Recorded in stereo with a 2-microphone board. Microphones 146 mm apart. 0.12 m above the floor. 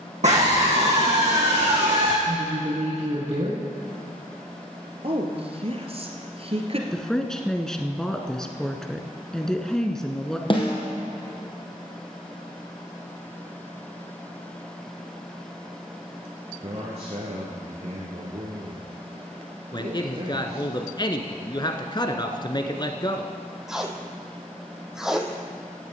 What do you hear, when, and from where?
0.2 s a scream: 55° right (ahead or behind), 5.5 m; by 2.1 s 45° right (ahead or behind), 5.5 m
2.2 s a woman speaking: 50° right (ahead or behind), 4.5 m
5.0 s a woman speaking: 45° right (ahead or behind), 2 m
6.9 s a woman speaking: 5° left (ahead or behind), 1.3 m
10.5 s a snare drum: 35° left (ahead or behind), 3.5 m
16.6 s a man speaking: 50° right (ahead or behind), 2.5 m
19.7 s a man speaking: 35° left (ahead or behind), 1.3 m
23.7 s tape being pulled: 5° right (ahead or behind), 1.7 m